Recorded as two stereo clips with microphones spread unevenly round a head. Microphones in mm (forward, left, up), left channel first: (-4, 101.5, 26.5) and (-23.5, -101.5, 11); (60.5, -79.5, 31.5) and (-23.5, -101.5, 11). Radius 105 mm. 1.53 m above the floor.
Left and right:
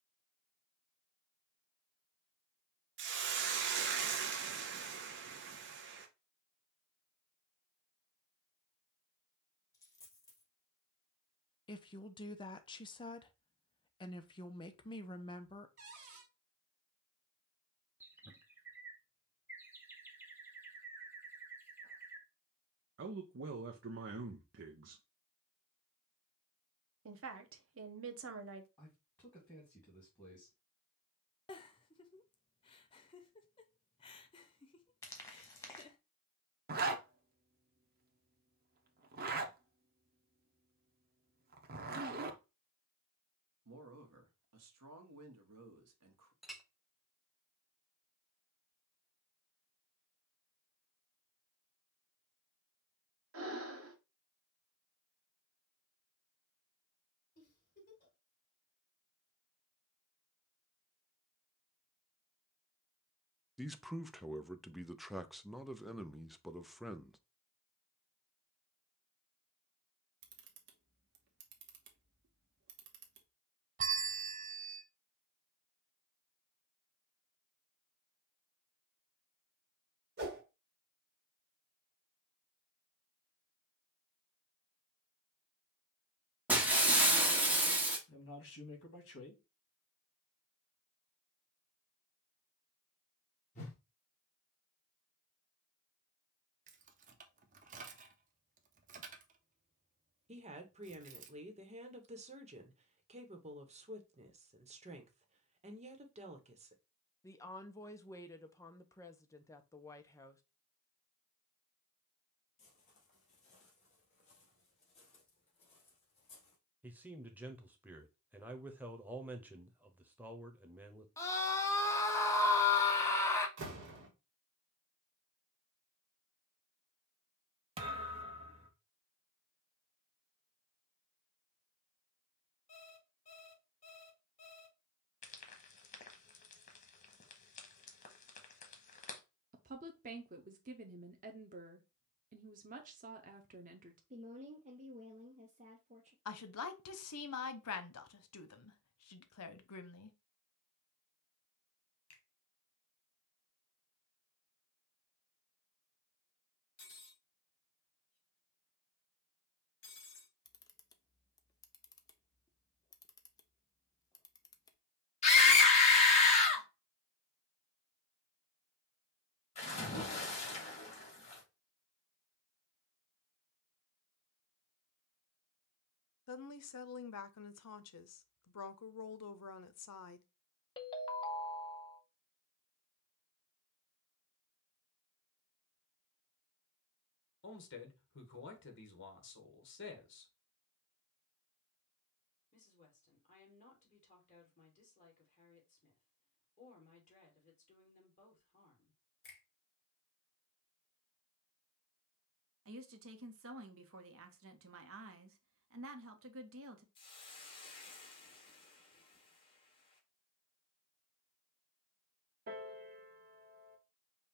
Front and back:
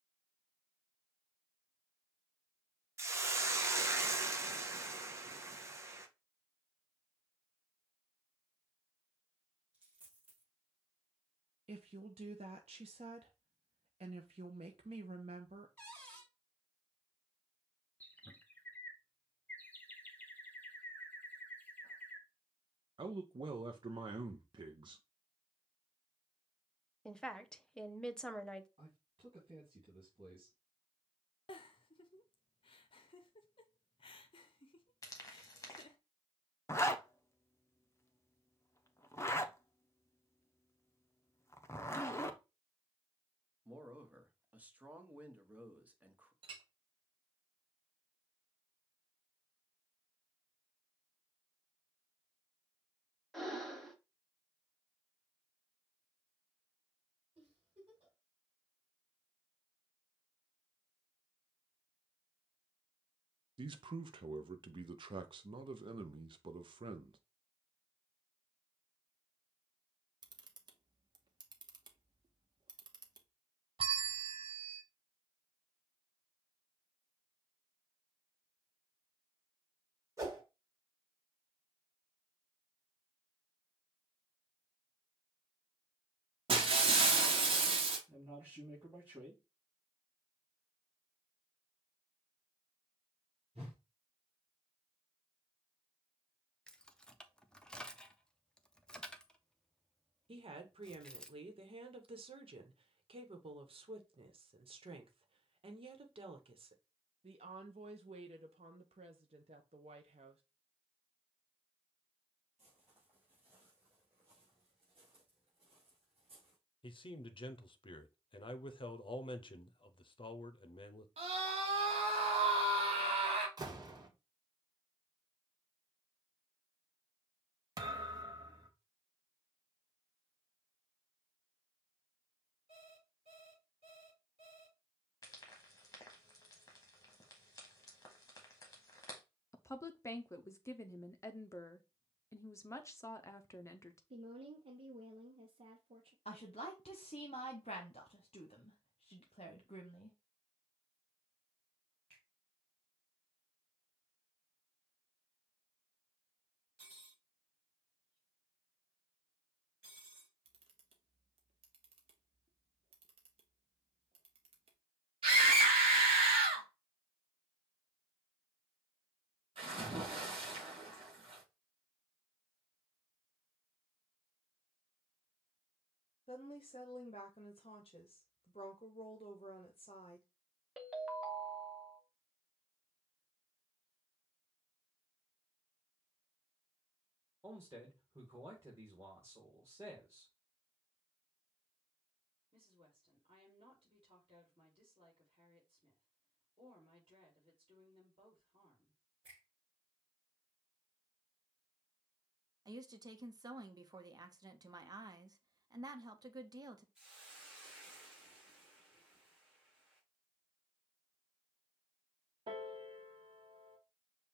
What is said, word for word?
"If you'll do that," she said, "and if you'll make me remember..." "I'll look well after my own pigs." In fact, in Midsummer Night... I took a fancy to this place. Moreover, a strong wind arose and... Cr These proved, however, to be the tracks not of enemies, but of friends. I'm not a shoemaker by trade. He had preeminently the hand of the surgeon, capable of swiftness and strength, and yet of delicacy. The envoys waited upon the president at the White House. He seemed a gentle spirit, and I withheld all mention of the stalwart and manly... A public banquet was given him in Edinburgh, and he was much sought after and entertained. Bemoaning and bewailing his sad fortune. "I should like to see my granddaughters do them," she declared grimly. Suddenly settling back on its haunches, the bronco rolled over on its side. Olmsted, who collected these lost souls, says, "Missus Weston, I am not to be talked out of my dislike of Harriet Smith, or my dread of its doing them both harm. I used to take in sewing before the accident to my eyes, and that helped a good deal to...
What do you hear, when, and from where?
3.0 s a hiss: 105° right, 0.7 m
9.7 s a dropped coin: 105° left, 1.6 m
11.7 s a woman speaking: 150° left, 0.7 m
15.8 s a cupboard door: 45° right, 1.8 m
18.0 s a bird: 15° right, 0.7 m
23.0 s a man speaking: 130° right, 0.6 m
27.1 s a woman speaking: 65° right, 0.8 m
28.8 s a man speaking: 155° left, 2.0 m
31.5 s a giggle: 20° left, 0.5 m
35.0 s frying: 15° left, 0.9 m
36.7 s a zipper: 50° right, 0.8 m
43.6 s a man speaking: 90° right, 1.3 m
46.4 s a clink: 170° left, 0.8 m
53.3 s breathing: 70° right, 1.4 m
57.4 s a giggle: 130° left, 3 m
63.6 s a man speaking: 175° left, 0.5 m
70.2 s a camera shutter: 125° right, 1.0 m
73.8 s a bell: 150° right, 0.6 m
80.2 s a whoosh: 115° right, 1.7 m
86.5 s breaking glass: straight behind, 1.2 m
88.1 s a man speaking: 110° left, 2 m
93.5 s a whoosh: 135° left, 2.5 m
96.7 s keys jangling: 50° right, 0.7 m
100.3 s a woman speaking: 155° right, 1.1 m
107.2 s a woman speaking: 160° left, 0.7 m
112.6 s footsteps: 90° left, 1.8 m; by 116.6 s 140° left, 3.5 m
116.8 s a man speaking: 15° right, 0.7 m
121.2 s a scream: 160° left, 1.2 m
123.6 s a door slam: 120° right, 1.2 m
127.8 s a thud: 140° right, 1.0 m
132.7 s an alarm clock: 140° left, 3.5 m
135.2 s frying: 45° left, 0.8 m
139.5 s a woman speaking: 40° right, 0.6 m
144.1 s a woman speaking: 155° right, 0.8 m
146.2 s a woman speaking: 65° left, 0.8 m
152.1 s a finger snap: 100° left, 1.4 m
156.8 s cutlery clinking: 110° left, 3.5 m
160.4 s a camera shutter: 155° left, 0.5 m
165.2 s a scream: 140° left, 1.7 m
169.6 s a splash: 145° left, 2.5 m
176.3 s a woman speaking: 70° left, 0.6 m
180.8 s a ringtone: 90° left, 0.6 m
187.4 s a man speaking: 115° left, 1.4 m
192.5 s a woman speaking: 140° left, 2.5 m
199.2 s a finger snap: 110° left, 3 m
202.7 s a woman speaking: 120° right, 0.9 m
206.9 s a hiss: 95° left, 1.0 m
212.5 s a piano: 135° right, 1.1 m